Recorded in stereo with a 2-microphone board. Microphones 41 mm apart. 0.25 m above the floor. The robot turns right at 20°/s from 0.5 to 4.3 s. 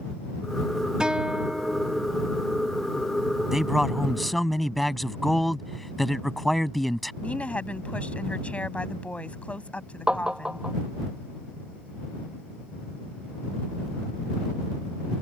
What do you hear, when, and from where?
1.0 s a guitar: 20° right (ahead or behind); by 2.1 s 30° right (ahead or behind)
3.5 s a man speaking: 10° right (ahead or behind); by 7.1 s centre (ahead or behind)
7.2 s a woman speaking: 35° left (ahead or behind)
10.1 s tapping: 20° right (ahead or behind)